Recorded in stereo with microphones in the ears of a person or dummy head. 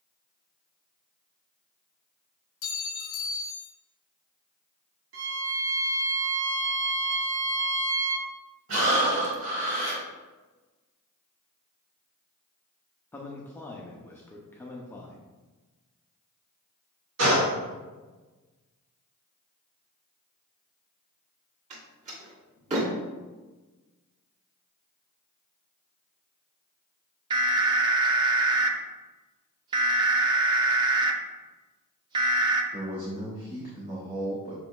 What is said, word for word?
Come and climb, it whispered. Come and climb. There was no heat in the hall, but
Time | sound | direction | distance
2.6 | a clink | 60° left (ahead or behind) | 0.9 m
5.1 | a violin | 75° right (ahead or behind) | 0.7 m
8.7 | breathing | 75° right (ahead or behind) | 1.5 m
13.1 | a man speaking | 10° left (ahead or behind) | 0.5 m
17.2 | a gunshot | 70° right (ahead or behind) | 1.9 m
21.7 | a door slam | 35° right (ahead or behind) | 1.8 m
27.3 | an alarm | 25° right (ahead or behind) | 0.5 m
32.7 | a man speaking | 25° right (ahead or behind) | 1.1 m